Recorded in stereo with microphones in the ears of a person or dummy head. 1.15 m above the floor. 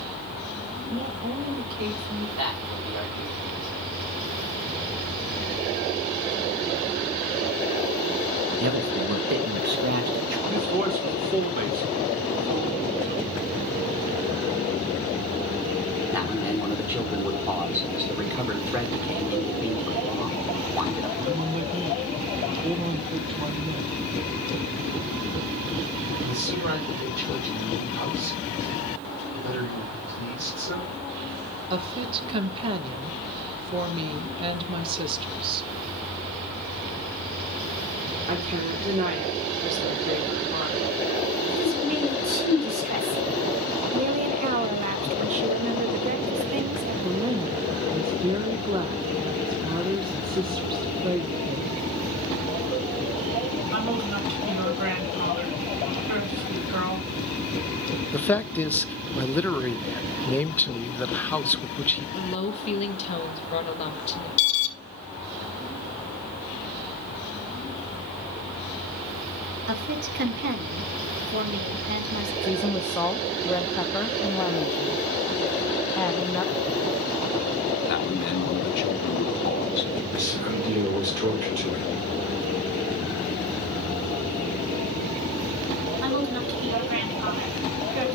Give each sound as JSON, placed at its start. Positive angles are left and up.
{"t": 0.9, "sound": "a woman speaking", "side_deg": -45, "distance_m": 3.0}
{"t": 2.4, "sound": "a man speaking", "side_deg": -75, "distance_m": 7.0}
{"t": 8.6, "sound": "a man speaking", "side_deg": -60, "distance_m": 1.4}
{"t": 10.5, "sound": "a man speaking", "side_deg": -45, "distance_m": 2.0}
{"t": 16.1, "sound": "a man speaking", "side_deg": -10, "distance_m": 1.8}
{"t": 21.2, "sound": "a man speaking", "side_deg": -30, "distance_m": 0.9}
{"t": 26.2, "sound": "a man speaking", "side_deg": -65, "distance_m": 6.0}
{"t": 31.7, "sound": "a woman speaking", "side_deg": -30, "distance_m": 1.2}
{"t": 38.3, "sound": "a woman speaking", "side_deg": -40, "distance_m": 3.5}
{"t": 41.5, "sound": "a woman speaking", "side_deg": -50, "distance_m": 5.5}
{"t": 43.9, "sound": "a woman speaking", "side_deg": -45, "distance_m": 1.0}
{"t": 47.0, "sound": "a woman speaking", "side_deg": -25, "distance_m": 0.8}
{"t": 53.7, "sound": "a woman speaking", "side_deg": -70, "distance_m": 5.5}
{"t": 58.1, "sound": "a man speaking", "side_deg": 15, "distance_m": 0.6}
{"t": 62.1, "sound": "a woman speaking", "side_deg": 40, "distance_m": 1.3}
{"t": 64.4, "sound": "an alarm", "side_deg": 55, "distance_m": 1.6}
{"t": 69.7, "sound": "a woman speaking", "side_deg": -55, "distance_m": 1.6}
{"t": 72.4, "sound": "a woman speaking", "side_deg": 15, "distance_m": 0.6}
{"t": 77.9, "sound": "a man speaking", "side_deg": 65, "distance_m": 1.3}
{"t": 80.1, "sound": "a man speaking", "side_deg": -55, "distance_m": 4.5}
{"t": 86.0, "sound": "a woman speaking", "side_deg": -70, "distance_m": 3.0}